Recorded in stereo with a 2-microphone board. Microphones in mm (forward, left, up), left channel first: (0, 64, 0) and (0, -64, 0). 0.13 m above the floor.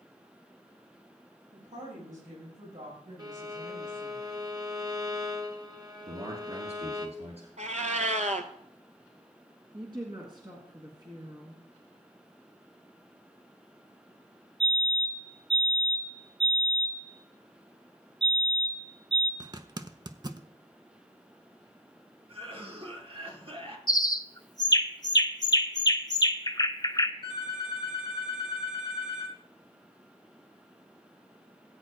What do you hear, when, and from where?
1.5 s a woman speaking: 75° right (ahead or behind), 5.5 m
3.2 s a violin: 35° right (ahead or behind), 1.1 m
6.1 s a man speaking: 50° right (ahead or behind), 2 m
7.6 s a cat meowing: 65° right (ahead or behind), 0.7 m
9.7 s a woman speaking: 35° right (ahead or behind), 1.7 m
14.6 s a fire alarm: 40° right (ahead or behind), 5.5 m
19.4 s a zipper: 35° right (ahead or behind), 0.6 m
22.3 s a cough: 45° right (ahead or behind), 2 m
23.9 s a bird: 30° left (ahead or behind), 0.5 m
27.2 s a phone ringing: 35° left (ahead or behind), 2.5 m